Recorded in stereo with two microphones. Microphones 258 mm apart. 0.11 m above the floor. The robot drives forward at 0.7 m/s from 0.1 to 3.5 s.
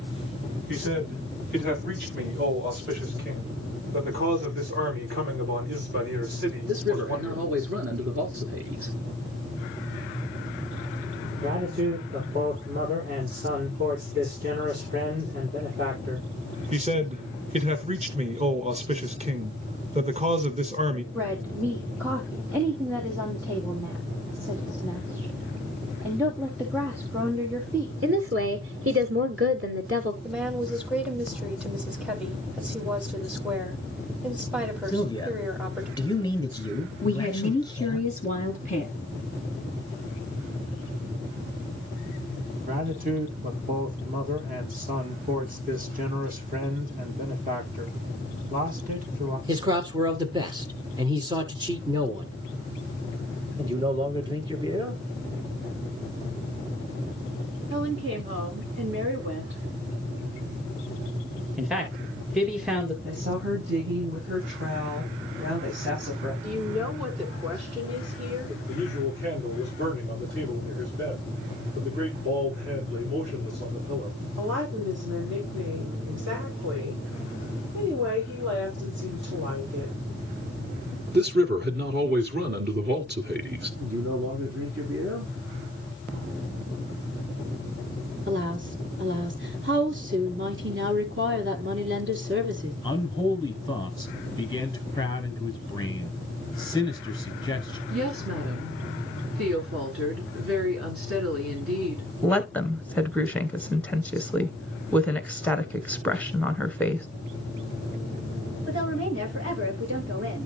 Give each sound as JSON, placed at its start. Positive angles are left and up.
{"t": 0.7, "sound": "a man speaking", "side_deg": -50, "distance_m": 7.0}
{"t": 6.7, "sound": "a man speaking", "side_deg": -55, "distance_m": 5.0}
{"t": 11.3, "sound": "a man speaking", "side_deg": -40, "distance_m": 5.5}
{"t": 16.7, "sound": "a man speaking", "side_deg": -25, "distance_m": 1.1}
{"t": 21.1, "sound": "a woman speaking", "side_deg": -5, "distance_m": 3.0}
{"t": 28.0, "sound": "a woman speaking", "side_deg": -55, "distance_m": 1.7}
{"t": 30.2, "sound": "a woman speaking", "side_deg": -5, "distance_m": 3.5}
{"t": 34.9, "sound": "a man speaking", "side_deg": 15, "distance_m": 1.5}
{"t": 37.0, "sound": "a woman speaking", "side_deg": 25, "distance_m": 2.5}
{"t": 42.5, "sound": "a man speaking", "side_deg": -30, "distance_m": 4.0}
{"t": 49.5, "sound": "a man speaking", "side_deg": -15, "distance_m": 2.0}
{"t": 53.6, "sound": "a man speaking", "side_deg": -15, "distance_m": 3.0}
{"t": 57.7, "sound": "a woman speaking", "side_deg": -45, "distance_m": 8.5}
{"t": 61.6, "sound": "a man speaking", "side_deg": 0, "distance_m": 2.5}
{"t": 63.0, "sound": "a woman speaking", "side_deg": -50, "distance_m": 7.5}
{"t": 66.4, "sound": "a woman speaking", "side_deg": -20, "distance_m": 4.5}
{"t": 68.7, "sound": "a man speaking", "side_deg": -40, "distance_m": 8.5}
{"t": 74.4, "sound": "a woman speaking", "side_deg": -45, "distance_m": 5.0}
{"t": 81.1, "sound": "a man speaking", "side_deg": -40, "distance_m": 2.5}
{"t": 83.8, "sound": "a man speaking", "side_deg": -60, "distance_m": 4.5}
{"t": 88.3, "sound": "a woman speaking", "side_deg": -50, "distance_m": 3.0}
{"t": 92.8, "sound": "a man speaking", "side_deg": 15, "distance_m": 1.3}
{"t": 97.9, "sound": "a woman speaking", "side_deg": -55, "distance_m": 5.5}
{"t": 102.2, "sound": "a woman speaking", "side_deg": 5, "distance_m": 1.2}
{"t": 108.7, "sound": "a woman speaking", "side_deg": -45, "distance_m": 7.5}